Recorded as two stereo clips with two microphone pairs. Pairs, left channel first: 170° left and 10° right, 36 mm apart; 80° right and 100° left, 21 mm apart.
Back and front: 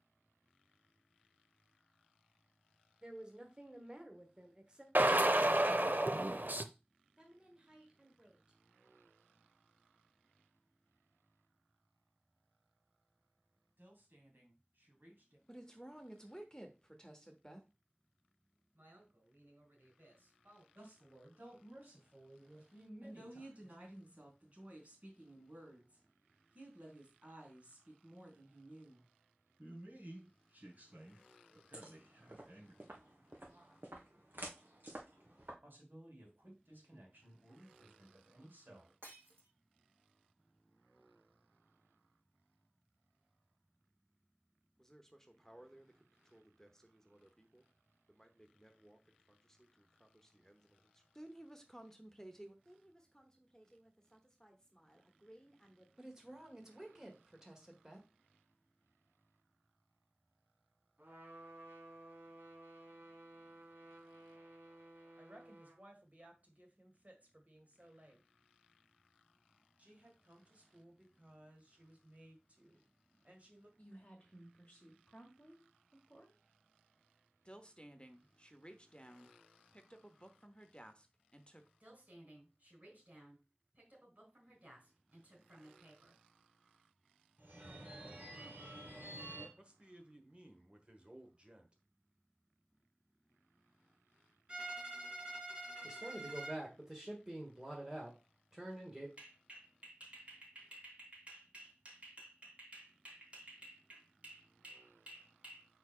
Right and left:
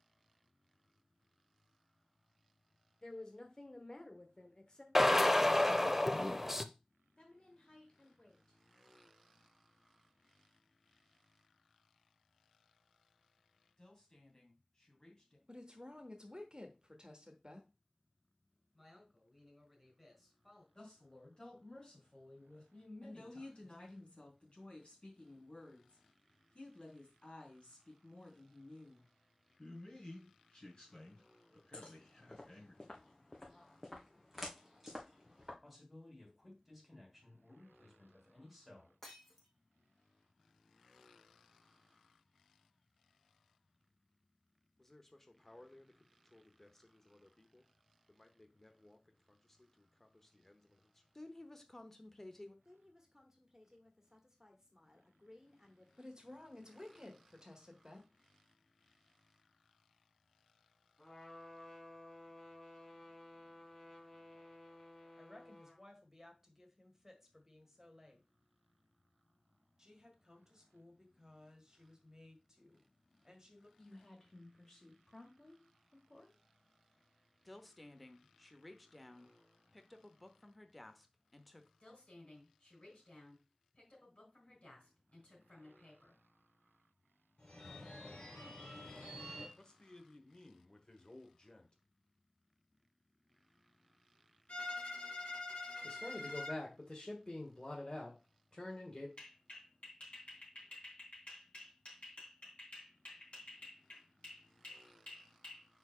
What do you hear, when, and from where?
3.0 s a woman speaking: 60° right, 1.0 m
5.0 s a drill: 20° left, 0.5 m
7.2 s a woman speaking: 70° right, 1.6 m
13.8 s a woman speaking: 25° right, 2.5 m
15.5 s a woman speaking: 115° left, 0.9 m
18.7 s a man speaking: 5° left, 3.5 m
20.8 s a man speaking: 25° right, 2.5 m
23.0 s a woman speaking: 60° right, 3.5 m
29.6 s a man speaking: 45° right, 3 m
31.7 s footsteps: 50° right, 2 m; by 35.5 s 25° left, 2.5 m
35.6 s a man speaking: 5° left, 3.5 m
39.0 s breaking glass: straight ahead, 3 m
44.8 s a man speaking: 130° right, 0.9 m
51.1 s a woman speaking: 130° right, 0.9 m
52.6 s a woman speaking: 125° left, 1.4 m
56.0 s a woman speaking: 60° left, 1.6 m
61.0 s a trumpet: 15° right, 2.0 m
65.2 s a woman speaking: 25° left, 1.7 m
69.8 s a woman speaking: 35° left, 1.8 m
73.8 s a woman speaking: 125° right, 1.3 m
77.5 s a woman speaking: 165° right, 0.8 m
81.8 s a woman speaking: 55° right, 4 m
87.4 s a phone ringing: 40° right, 3.5 m
89.6 s a man speaking: 55° right, 1.3 m
94.5 s a violin: 70° right, 2 m
95.8 s a man speaking: 75° right, 1.7 m
99.2 s a clap: 60° right, 3 m